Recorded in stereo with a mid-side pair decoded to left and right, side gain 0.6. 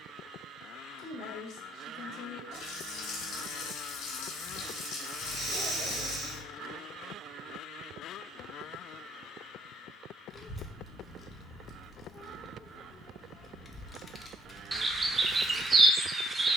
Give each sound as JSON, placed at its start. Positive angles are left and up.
{"t": 1.0, "sound": "a woman speaking", "azimuth_deg": 55, "distance_m": 1.2}
{"t": 2.5, "sound": "a running tap", "azimuth_deg": 65, "distance_m": 1.8}
{"t": 5.2, "sound": "breathing", "azimuth_deg": -50, "distance_m": 1.9}
{"t": 10.3, "sound": "a child speaking", "azimuth_deg": 25, "distance_m": 0.9}
{"t": 14.7, "sound": "a bird", "azimuth_deg": -25, "distance_m": 0.5}